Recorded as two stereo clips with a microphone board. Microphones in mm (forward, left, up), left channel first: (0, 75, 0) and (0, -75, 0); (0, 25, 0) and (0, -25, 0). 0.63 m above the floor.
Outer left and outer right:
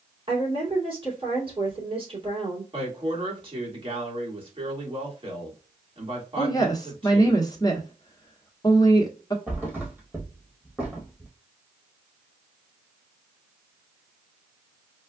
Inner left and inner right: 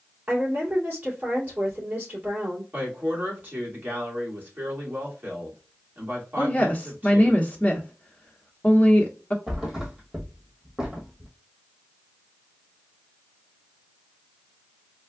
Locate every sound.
0.3 s a woman speaking: 35° right (ahead or behind), 2 m
2.7 s a woman speaking: 40° right (ahead or behind), 1.8 m
6.4 s a woman speaking: 25° left (ahead or behind), 1.1 m
9.5 s a thud: 10° right (ahead or behind), 1.5 m